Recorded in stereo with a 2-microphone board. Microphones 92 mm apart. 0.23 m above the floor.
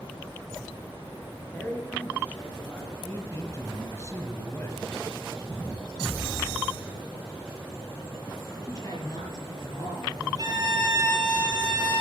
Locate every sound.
1.5 s a man speaking: 15° left (ahead or behind), 3 m
3.0 s a man speaking: 30° left (ahead or behind), 1.2 m
8.6 s a woman speaking: 40° left (ahead or behind), 6.5 m
10.4 s a violin: 50° right (ahead or behind), 1.8 m